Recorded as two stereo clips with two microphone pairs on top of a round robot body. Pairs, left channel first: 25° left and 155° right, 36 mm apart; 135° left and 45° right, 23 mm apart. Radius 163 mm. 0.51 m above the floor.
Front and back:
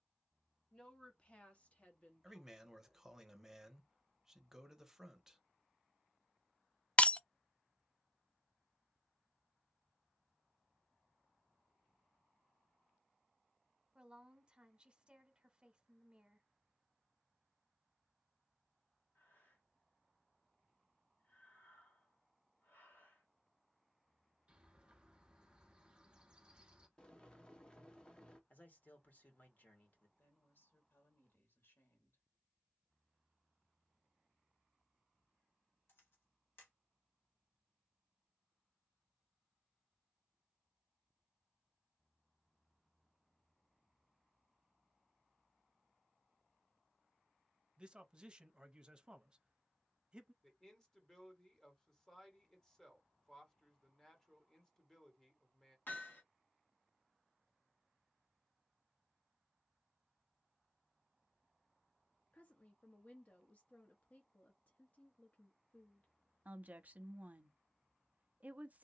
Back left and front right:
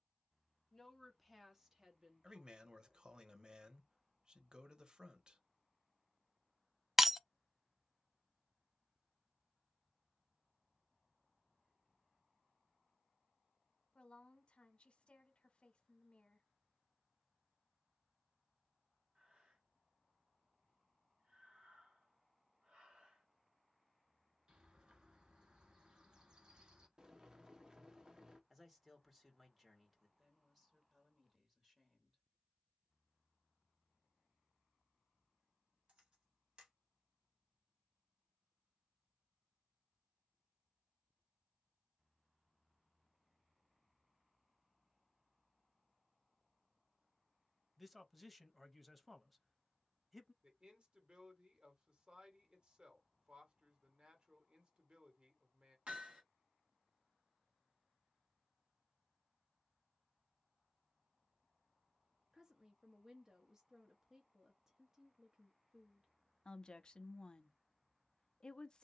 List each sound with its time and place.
0.7 s a woman speaking: 65° left, 1.2 m; by 3.0 s 20° right, 1.9 m
2.2 s a man speaking: 80° right, 1.1 m
7.0 s breaking glass: 10° left, 0.5 m
13.9 s a woman speaking: 155° left, 1.1 m
19.1 s breathing: 10° right, 2 m
24.5 s a bird: 90° right, 1.3 m
27.0 s boiling: 30° right, 1.1 m
28.5 s a man speaking: 30° left, 1.9 m
30.2 s a woman speaking: 30° left, 2.0 m
35.9 s a camera shutter: 10° left, 0.9 m
47.8 s a man speaking: 115° right, 1.0 m
50.4 s a man speaking: 50° right, 1.8 m
55.9 s hammering: 15° right, 1.7 m
62.3 s a woman speaking: 5° left, 1.2 m
66.5 s a woman speaking: 175° right, 0.8 m